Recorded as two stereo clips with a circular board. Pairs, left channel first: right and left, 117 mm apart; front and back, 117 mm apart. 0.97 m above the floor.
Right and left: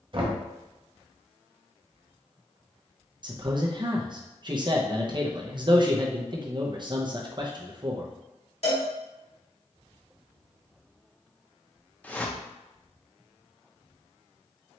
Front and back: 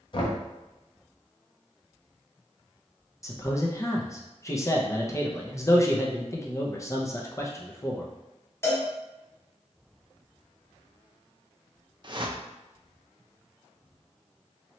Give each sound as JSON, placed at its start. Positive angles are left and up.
{"t": 0.1, "sound": "knocking", "azimuth_deg": 45, "distance_m": 0.7}
{"t": 3.2, "sound": "a man speaking", "azimuth_deg": 55, "distance_m": 0.6}
{"t": 8.6, "sound": "a cowbell", "azimuth_deg": -65, "distance_m": 1.4}
{"t": 12.0, "sound": "a whoosh", "azimuth_deg": -160, "distance_m": 0.6}